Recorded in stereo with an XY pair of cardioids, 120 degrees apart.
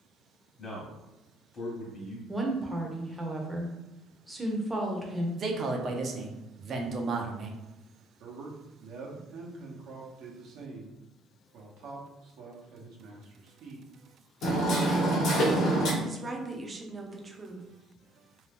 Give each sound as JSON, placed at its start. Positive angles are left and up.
{"t": 0.6, "sound": "a man speaking", "azimuth_deg": 40, "distance_m": 1.0}
{"t": 2.3, "sound": "a woman speaking", "azimuth_deg": -5, "distance_m": 0.7}
{"t": 5.4, "sound": "a man speaking", "azimuth_deg": -40, "distance_m": 0.6}
{"t": 8.2, "sound": "a man speaking", "azimuth_deg": -65, "distance_m": 0.9}
{"t": 14.4, "sound": "hammering", "azimuth_deg": 70, "distance_m": 0.9}
{"t": 16.0, "sound": "a woman speaking", "azimuth_deg": -20, "distance_m": 0.6}